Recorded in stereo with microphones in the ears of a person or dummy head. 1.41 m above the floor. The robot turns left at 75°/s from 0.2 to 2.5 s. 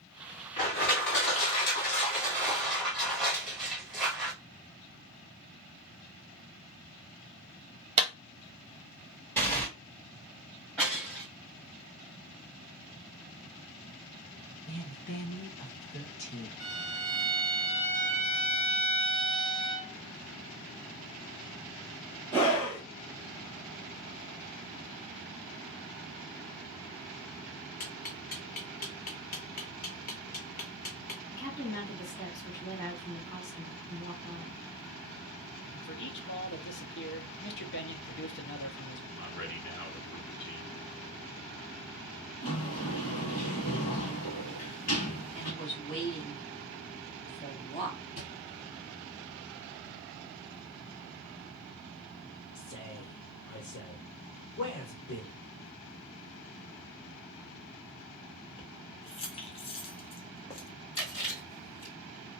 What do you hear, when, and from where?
0.6 s crushing: 145° left, 1.5 m; by 4.3 s straight ahead, 1.5 m
3.3 s frying: 15° left (ahead or behind), 1.6 m
8.0 s a clap: 35° right (ahead or behind), 0.8 m
9.4 s tearing paper: 10° left (ahead or behind), 1.6 m
10.8 s breaking glass: 10° left (ahead or behind), 0.8 m
14.7 s a woman speaking: 50° left (ahead or behind), 1.0 m
16.6 s a violin: 15° right (ahead or behind), 0.9 m
22.3 s a scream: 35° left (ahead or behind), 1.5 m
27.8 s ticking: 40° left (ahead or behind), 0.5 m
31.3 s a woman speaking: 20° left (ahead or behind), 0.9 m
35.7 s a man speaking: 65° left (ahead or behind), 0.8 m
39.2 s a man speaking: 60° left (ahead or behind), 1.1 m
42.4 s a sliding door: 35° left (ahead or behind), 0.8 m
45.4 s a woman speaking: 30° left (ahead or behind), 1.5 m
48.2 s a thud: 40° left (ahead or behind), 1.8 m
52.5 s a man speaking: 65° left (ahead or behind), 0.8 m
58.6 s keys jangling: 35° left (ahead or behind), 0.6 m
61.0 s chewing: 35° left (ahead or behind), 2 m